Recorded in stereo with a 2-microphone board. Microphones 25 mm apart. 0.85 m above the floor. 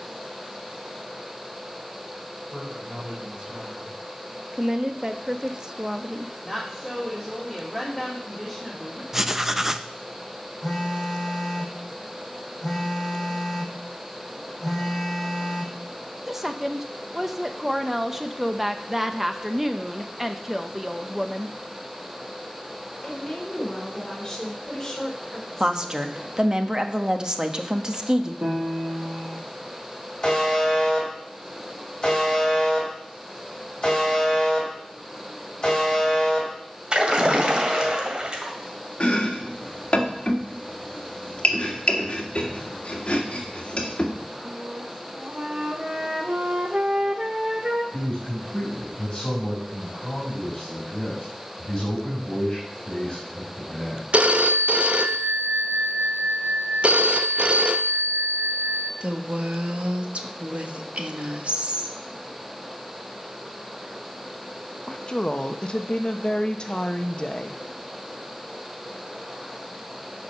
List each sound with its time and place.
2.5 s a man speaking: 15° right (ahead or behind), 4.5 m
4.5 s a woman speaking: 30° right (ahead or behind), 0.7 m
6.4 s a woman speaking: 10° right (ahead or behind), 2.5 m
9.1 s writing: 15° right (ahead or behind), 0.5 m
10.6 s a phone buzzing: 5° right (ahead or behind), 7 m
16.3 s a woman speaking: 10° right (ahead or behind), 0.7 m
23.0 s a woman speaking: 20° left (ahead or behind), 3 m
25.6 s a woman speaking: 30° right (ahead or behind), 1.0 m
28.4 s a piano: 55° right (ahead or behind), 4 m
30.2 s a buzzer: 30° left (ahead or behind), 4 m
36.9 s a splash: 45° right (ahead or behind), 2 m
39.0 s chopping: 50° left (ahead or behind), 1.8 m
44.4 s a flute: 45° right (ahead or behind), 1.3 m
47.9 s a man speaking: 20° left (ahead or behind), 6 m
54.1 s a phone ringing: 60° right (ahead or behind), 0.6 m
59.0 s a woman speaking: 50° right (ahead or behind), 1.3 m
64.9 s a woman speaking: 40° left (ahead or behind), 0.9 m